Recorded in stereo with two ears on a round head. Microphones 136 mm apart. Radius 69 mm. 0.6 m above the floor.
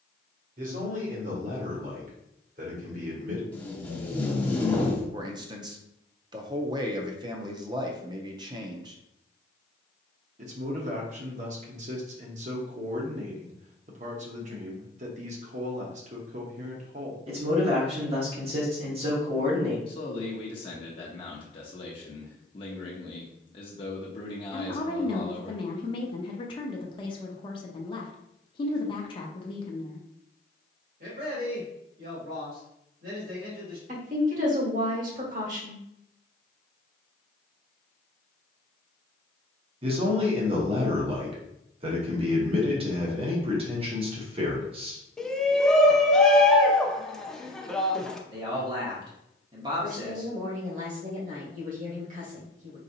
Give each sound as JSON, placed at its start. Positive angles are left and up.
{"t": 0.6, "sound": "a man speaking", "side_deg": -50, "distance_m": 1.7}
{"t": 3.5, "sound": "tape being pulled", "side_deg": 10, "distance_m": 1.0}
{"t": 5.1, "sound": "a man speaking", "side_deg": -25, "distance_m": 0.7}
{"t": 10.4, "sound": "a man speaking", "side_deg": -50, "distance_m": 1.0}
{"t": 17.3, "sound": "a man speaking", "side_deg": -40, "distance_m": 1.4}
{"t": 19.9, "sound": "a man speaking", "side_deg": 35, "distance_m": 0.8}
{"t": 24.5, "sound": "a woman speaking", "side_deg": 30, "distance_m": 0.7}
{"t": 31.0, "sound": "a man speaking", "side_deg": -60, "distance_m": 2.0}
{"t": 33.9, "sound": "a woman speaking", "side_deg": -50, "distance_m": 1.5}
{"t": 39.8, "sound": "a man speaking", "side_deg": -35, "distance_m": 1.1}
{"t": 45.2, "sound": "a shout", "side_deg": 5, "distance_m": 0.6}
{"t": 48.3, "sound": "a man speaking", "side_deg": -25, "distance_m": 1.2}
{"t": 49.8, "sound": "a woman speaking", "side_deg": -55, "distance_m": 2.0}